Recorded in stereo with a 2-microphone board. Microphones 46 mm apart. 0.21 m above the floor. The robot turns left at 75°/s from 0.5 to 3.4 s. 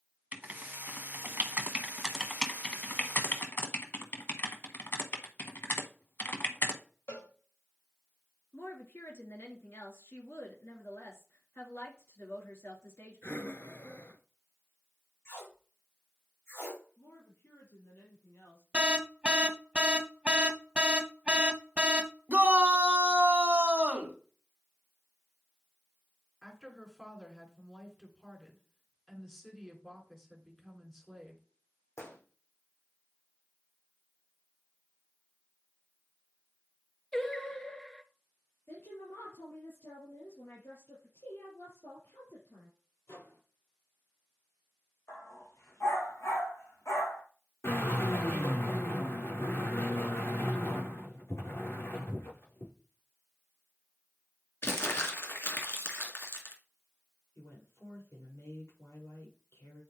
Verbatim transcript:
More of a Puritan than anything else, she would, nevertheless, have liked to devote herself to stage plays. More of a Puritan than anything else. Goal! After her father had from life departed, and the city of Bacchus had become enslaved, Since your mama told me this terrible news when I dressed her for tea, I've lost all count of time. She went forth in a May twilight, carried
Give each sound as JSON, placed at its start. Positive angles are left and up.
{"t": 0.3, "sound": "writing", "side_deg": -35, "distance_m": 0.9}
{"t": 7.1, "sound": "a cowbell", "side_deg": 85, "distance_m": 5.5}
{"t": 8.5, "sound": "a woman speaking", "side_deg": 65, "distance_m": 2.5}
{"t": 13.2, "sound": "breathing", "side_deg": 55, "distance_m": 0.8}
{"t": 15.2, "sound": "tape being pulled", "side_deg": 65, "distance_m": 4.0}
{"t": 17.0, "sound": "a woman speaking", "side_deg": 60, "distance_m": 5.0}
{"t": 18.7, "sound": "an alarm", "side_deg": -25, "distance_m": 0.8}
{"t": 22.3, "sound": "a shout", "side_deg": -35, "distance_m": 1.6}
{"t": 26.4, "sound": "a woman speaking", "side_deg": 5, "distance_m": 2.5}
{"t": 32.0, "sound": "a gunshot", "side_deg": 75, "distance_m": 4.0}
{"t": 37.1, "sound": "singing", "side_deg": 15, "distance_m": 0.8}
{"t": 38.7, "sound": "a woman speaking", "side_deg": 55, "distance_m": 5.0}
{"t": 43.1, "sound": "a microwave", "side_deg": 75, "distance_m": 5.5}
{"t": 45.1, "sound": "a dog barking", "side_deg": 80, "distance_m": 2.0}
{"t": 47.6, "sound": "a drill", "side_deg": 80, "distance_m": 6.0}
{"t": 54.6, "sound": "crumpling", "side_deg": 60, "distance_m": 1.9}
{"t": 57.4, "sound": "a woman speaking", "side_deg": 75, "distance_m": 6.5}